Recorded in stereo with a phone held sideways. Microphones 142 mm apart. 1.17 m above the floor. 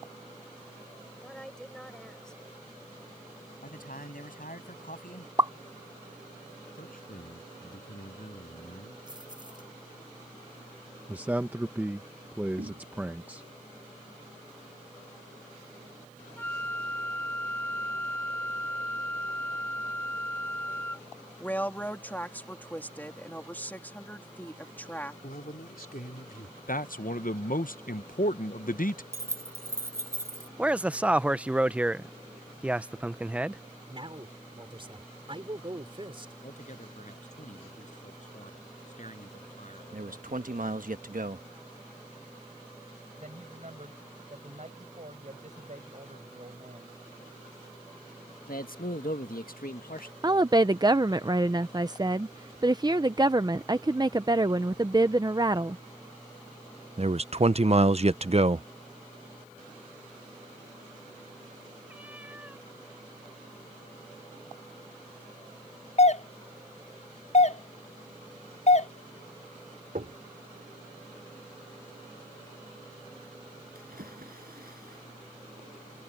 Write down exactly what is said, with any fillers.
But I did not ask. By the time they retired for coffee and... Misanthropy plays its pranks. Railroad tracks were twisted and over six hundred feet of track. That's one of the most important of the details. Where's the sawhorse you rode here? He asked the Pumpkinhead. Now, Walter-san, I will go first. Altogether, perhaps twenty of these folks were staring into the fire. There was twenty miles yet to go. Then he remembered that the night before he had disobeyed the orders of the old man. I had smoothed over the extreme harshness. I'll obey the government right enough, I said. But if you're the government, I could make a better one with a bib and a rattle. There was twenty miles yet to go.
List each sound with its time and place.
1.2 s a woman speaking: 5° left (ahead or behind)
3.6 s a man speaking: 75° left (ahead or behind)
5.4 s a pop: 30° right (ahead or behind)
6.8 s a man speaking: 70° left (ahead or behind)
9.1 s keys jangling: 30° right (ahead or behind)
11.1 s a man speaking: 10° right (ahead or behind)
12.6 s knocking: 70° right (ahead or behind)
16.4 s a flute: 15° left (ahead or behind)
21.4 s a woman speaking: 10° left (ahead or behind)
25.2 s a man speaking: 85° left
26.7 s a man speaking: 70° left (ahead or behind)
29.1 s keys jangling: 20° right (ahead or behind)
30.6 s a man speaking: 10° right (ahead or behind)
33.9 s a man speaking: 35° right (ahead or behind)
36.4 s a man speaking: 55° left (ahead or behind)
39.9 s a man speaking: 70° right (ahead or behind)
43.2 s a man speaking: 55° right (ahead or behind)
48.5 s a man speaking: 80° left
50.2 s a woman speaking: 30° right (ahead or behind)
57.0 s a man speaking: 45° right (ahead or behind)
61.9 s a cat meowing: 10° right (ahead or behind)
66.0 s a doorbell: 50° left (ahead or behind)
70.0 s knocking: 70° right (ahead or behind)
73.8 s a splash: 85° right